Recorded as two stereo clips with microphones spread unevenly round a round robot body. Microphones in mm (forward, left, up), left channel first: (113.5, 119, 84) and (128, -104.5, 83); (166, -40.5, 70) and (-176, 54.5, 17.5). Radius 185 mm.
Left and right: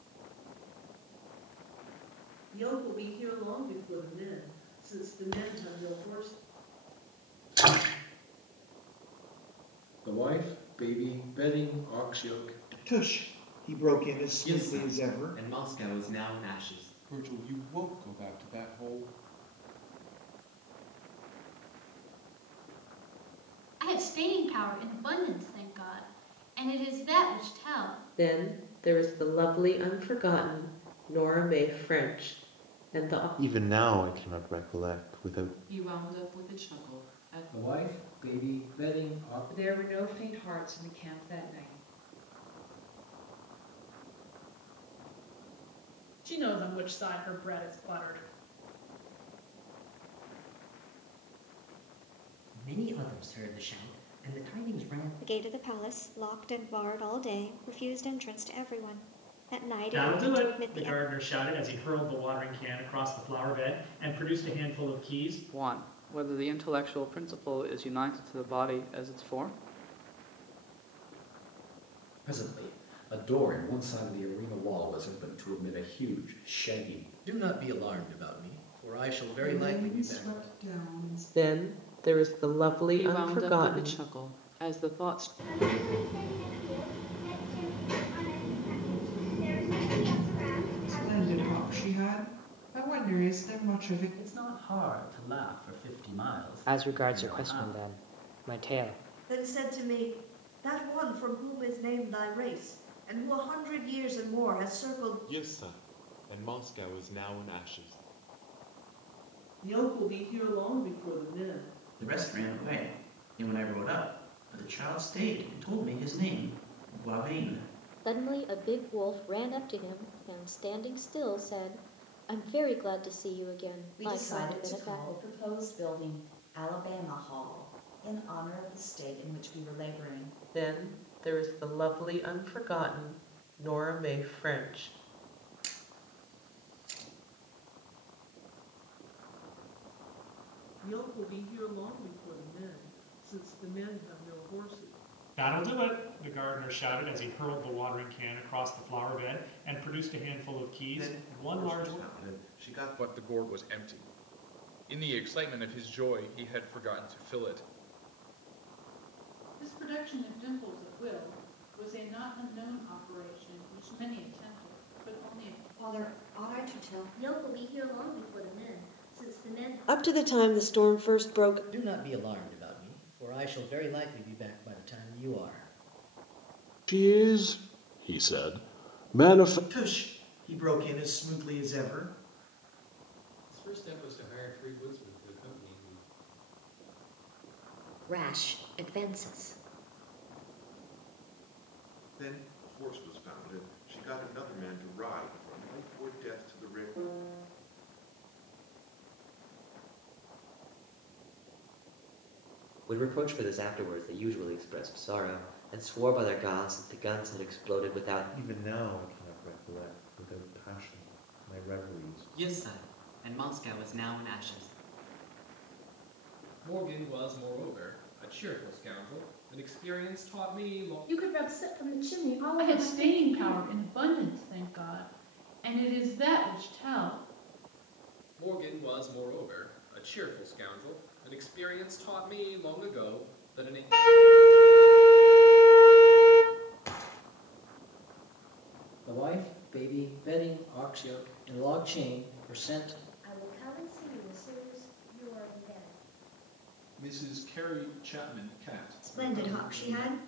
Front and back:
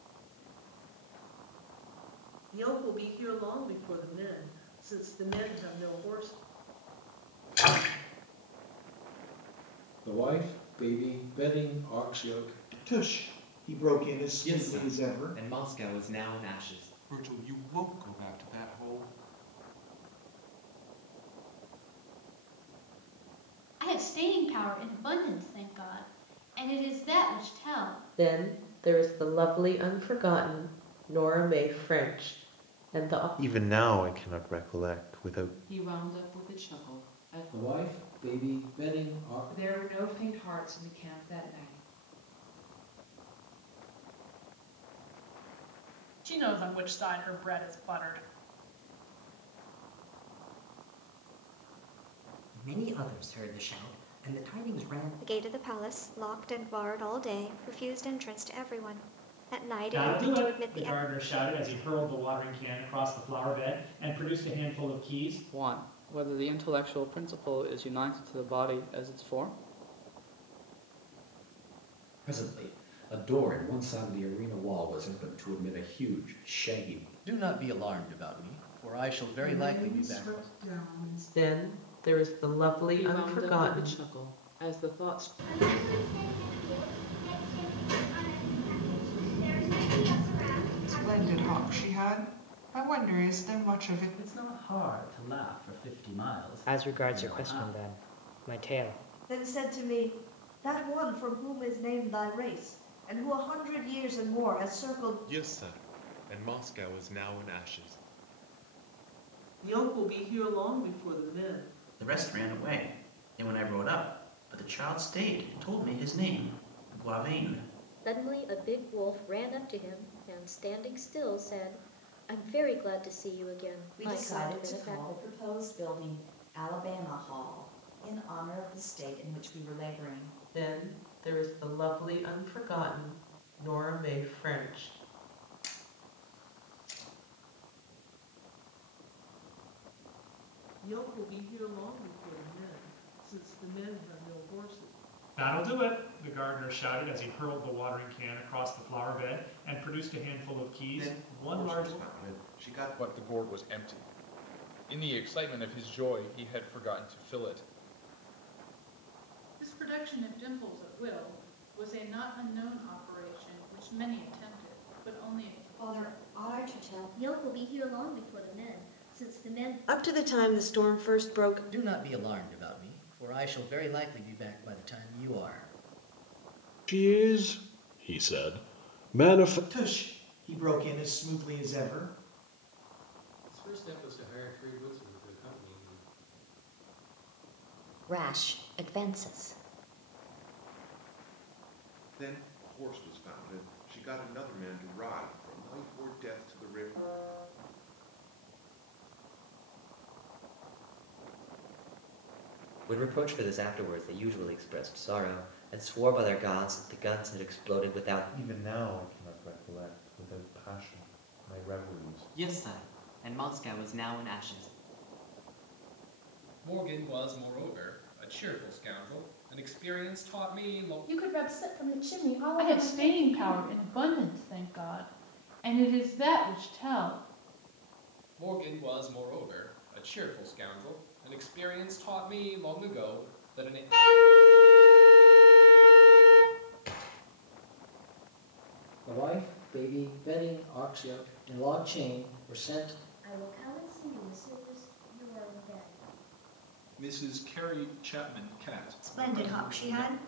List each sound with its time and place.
2.5 s a woman speaking: 150° right, 4.5 m
5.3 s a splash: 15° right, 1.8 m
10.1 s a man speaking: 60° left, 5 m
12.9 s a man speaking: 50° left, 7.5 m
14.4 s a man speaking: 70° left, 5.5 m
17.1 s a woman speaking: 155° right, 2 m
23.8 s a woman speaking: 90° right, 3.5 m
28.2 s a woman speaking: 105° left, 1.4 m
33.4 s a man speaking: 120° right, 1.0 m
35.7 s a woman speaking: 90° right, 2.5 m
37.5 s a man speaking: 90° left, 8.5 m
39.5 s a woman speaking: 55° left, 7.5 m
46.2 s a woman speaking: 145° left, 2 m
52.5 s a man speaking: 150° right, 3.5 m
55.2 s a woman speaking: 90° left, 0.9 m
59.9 s a man speaking: 90° left, 4 m
65.5 s a man speaking: 170° right, 0.9 m
72.3 s a man speaking: 75° left, 7 m
77.2 s a man speaking: 115° right, 2 m
79.4 s a woman speaking: 45° left, 5.5 m
81.3 s a woman speaking: 20° right, 1.1 m
83.0 s a woman speaking: 10° left, 1.0 m
85.4 s a child speaking: straight behind, 1.2 m
90.9 s a woman speaking: 150° left, 3 m
94.2 s a man speaking: 75° right, 3 m
96.7 s a man speaking: 75° right, 0.8 m
99.3 s a woman speaking: 90° right, 2.5 m
105.3 s a man speaking: 145° left, 1.1 m
109.6 s a woman speaking: 155° left, 3.5 m
112.0 s a man speaking: 155° right, 5 m
118.0 s a woman speaking: 40° left, 1.3 m
124.0 s a woman speaking: 75° left, 7 m
130.5 s a woman speaking: 10° left, 2.5 m
135.6 s a camera shutter: 75° right, 2 m
140.8 s a woman speaking: 60° left, 4 m
145.4 s a man speaking: 35° left, 4 m
151.0 s a man speaking: 110° left, 3 m
153.0 s a man speaking: 95° right, 1.3 m
159.6 s a woman speaking: 150° left, 3.5 m
165.8 s a woman speaking: 55° left, 7.5 m
167.2 s a woman speaking: 130° right, 3.5 m
169.9 s a woman speaking: 35° left, 1.2 m
171.7 s a man speaking: 145° right, 1.6 m
176.9 s a man speaking: 45° left, 0.8 m
179.7 s a man speaking: 90° left, 3.5 m
183.5 s a man speaking: 55° left, 6 m
188.1 s a woman speaking: 125° right, 1.4 m
192.2 s a man speaking: 75° left, 4.5 m
196.9 s a piano: 155° right, 5 m
202.9 s a man speaking: 145° right, 1.6 m
208.3 s a man speaking: 65° left, 1.7 m
212.3 s a man speaking: 100° right, 3.5 m
216.6 s a man speaking: 170° right, 4.5 m
221.1 s a woman speaking: 65° left, 2 m
222.6 s a woman speaking: 105° right, 2 m
228.4 s a man speaking: 100° left, 2.5 m
233.9 s a flute: 45° left, 1.9 m
236.9 s a gunshot: 35° left, 1.3 m
239.1 s a man speaking: 65° left, 7 m
243.2 s a woman speaking: 95° left, 6.5 m
247.0 s a man speaking: 165° right, 4 m
249.0 s a woman speaking: 130° left, 2.5 m